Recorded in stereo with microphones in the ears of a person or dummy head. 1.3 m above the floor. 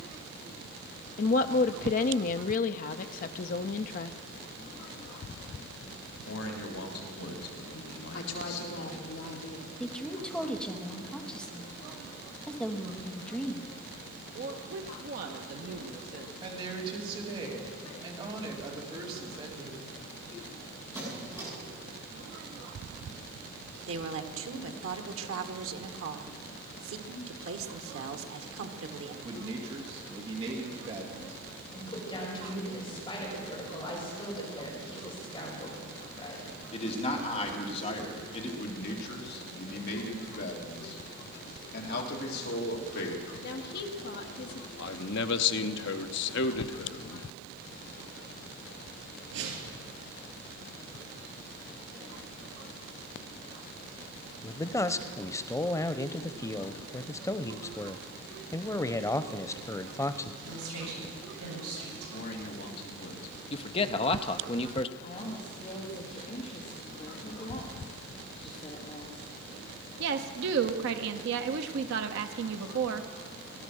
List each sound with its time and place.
1.2 s a woman speaking: 45° left (ahead or behind), 0.5 m
6.2 s a man speaking: 80° left, 2.5 m
8.1 s a woman speaking: 65° left (ahead or behind), 3 m
9.8 s a woman speaking: 5° left (ahead or behind), 1.4 m
14.3 s a woman speaking: 45° right (ahead or behind), 1.1 m
16.4 s a woman speaking: 25° right (ahead or behind), 3 m
20.9 s a squeak: 10° right (ahead or behind), 8.5 m
23.9 s a woman speaking: 75° right (ahead or behind), 1.3 m
29.2 s a man speaking: 30° right (ahead or behind), 1.8 m
31.7 s a woman speaking: 30° left (ahead or behind), 5.5 m
36.7 s a man speaking: 35° left (ahead or behind), 2.5 m
38.6 s a man speaking: 60° left (ahead or behind), 2.5 m
43.4 s a woman speaking: 55° left (ahead or behind), 1.4 m
44.8 s a man speaking: 60° left (ahead or behind), 0.9 m
49.3 s a whoosh: 80° right, 3 m
54.4 s a man speaking: 15° left (ahead or behind), 0.6 m
60.4 s a woman speaking: 80° right, 7.5 m
62.1 s a man speaking: 55° left (ahead or behind), 2 m
63.5 s a man speaking: 30° left (ahead or behind), 0.7 m
65.0 s a woman speaking: 40° left (ahead or behind), 2.5 m
70.0 s a woman speaking: 60° right (ahead or behind), 0.8 m